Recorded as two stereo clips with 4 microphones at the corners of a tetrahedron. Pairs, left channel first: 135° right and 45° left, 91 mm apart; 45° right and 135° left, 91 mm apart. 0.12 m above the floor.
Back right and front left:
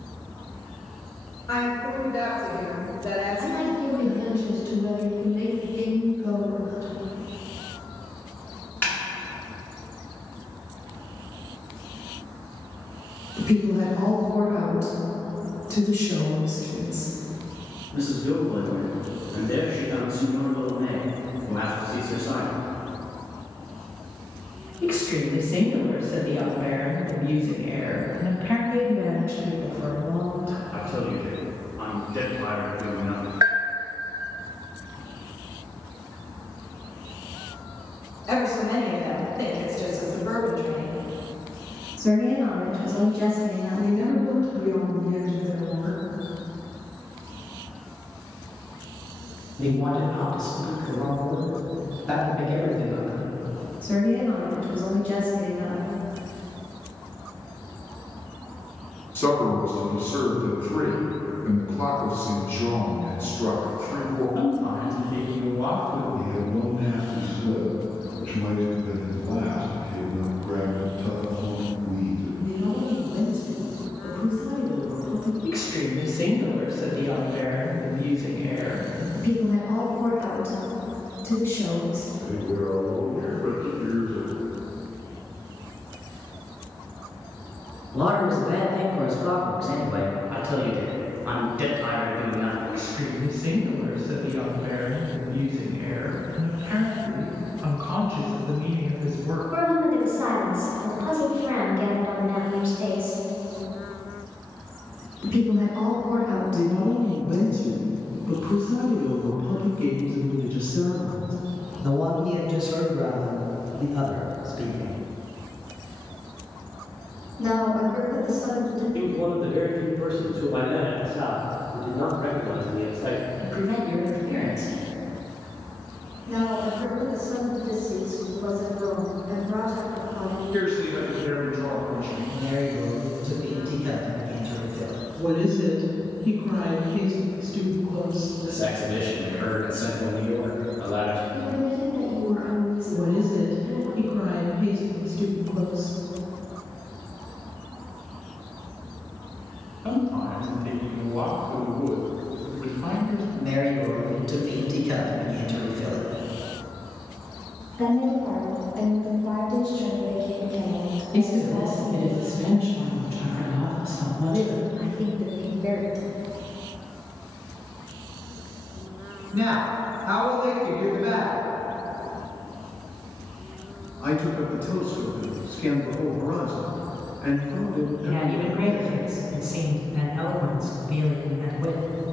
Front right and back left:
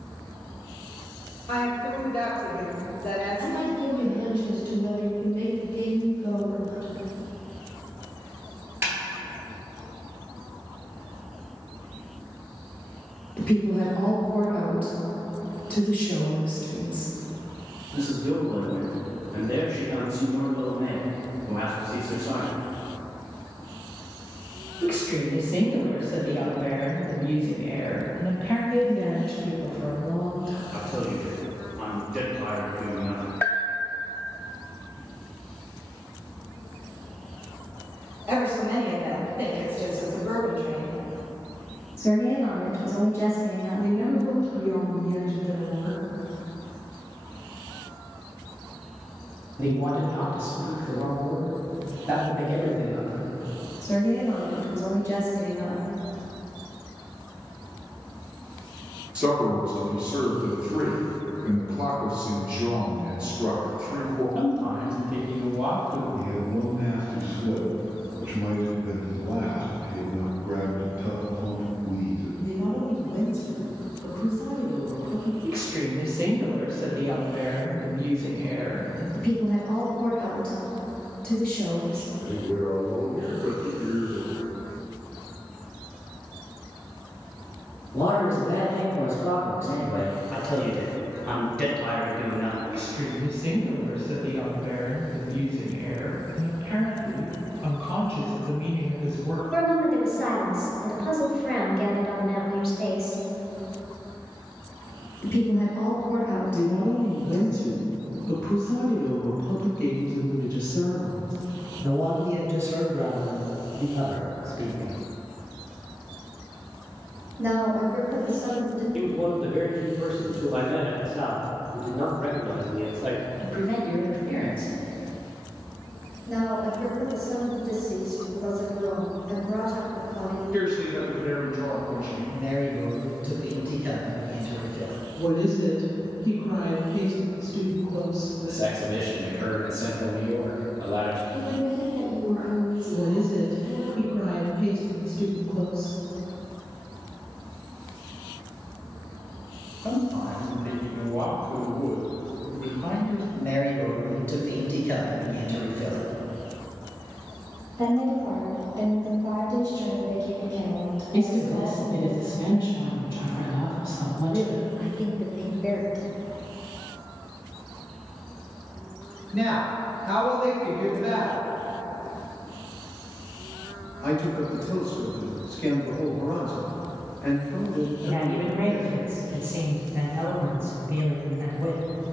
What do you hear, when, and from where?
1.5 s a woman speaking: 110° right, 1.6 m
3.4 s a woman speaking: 95° right, 2.0 m
8.8 s a snare drum: 175° left, 1.2 m
13.4 s a woman speaking: 110° right, 1.6 m
17.9 s a man speaking: straight behind, 1.4 m
24.8 s a woman speaking: 95° right, 1.4 m
28.7 s a woman speaking: 35° left, 1.5 m
30.7 s a man speaking: 140° right, 1.2 m
33.4 s a bell: 15° left, 0.6 m
38.3 s a woman speaking: 170° right, 1.9 m
42.0 s a woman speaking: 70° right, 1.8 m
43.8 s a woman speaking: 170° left, 2.0 m
49.6 s a man speaking: 155° left, 1.8 m
53.8 s a woman speaking: 80° right, 1.6 m
59.1 s a man speaking: 165° right, 1.3 m
64.3 s a man speaking: 155° right, 1.5 m
66.1 s a man speaking: 175° left, 1.8 m
72.4 s a woman speaking: 80° right, 1.6 m
75.4 s a woman speaking: 175° right, 1.7 m
79.1 s a woman speaking: 115° right, 1.5 m
82.2 s a man speaking: 160° right, 1.5 m
87.9 s a man speaking: 50° right, 1.8 m
90.3 s a man speaking: 25° left, 1.2 m
92.7 s a woman speaking: 90° left, 1.3 m
99.5 s a woman speaking: 50° left, 1.1 m
105.2 s a woman speaking: 15° right, 1.1 m
106.5 s a woman speaking: 95° right, 1.7 m
111.8 s a man speaking: 130° left, 1.3 m
117.4 s a woman speaking: 120° left, 1.2 m
118.9 s a man speaking: 145° right, 1.8 m
123.4 s a man speaking: 115° right, 1.6 m
126.3 s a woman speaking: 50° left, 1.1 m
130.5 s a man speaking: 165° right, 1.8 m
132.3 s a man speaking: 90° left, 1.3 m
135.2 s a woman speaking: 65° right, 1.6 m
138.4 s a man speaking: 160° left, 1.8 m
141.3 s a woman speaking: 160° right, 1.4 m
142.9 s a woman speaking: 25° left, 1.5 m
149.8 s a man speaking: 70° right, 1.1 m
153.3 s a man speaking: 50° right, 1.1 m
157.8 s a woman speaking: 165° left, 1.9 m
161.1 s a woman speaking: 80° right, 1.6 m
164.3 s a woman speaking: 135° right, 1.9 m
169.3 s a woman speaking: 80° left, 1.6 m
174.0 s a man speaking: 100° right, 1.7 m
178.0 s a man speaking: 120° left, 1.1 m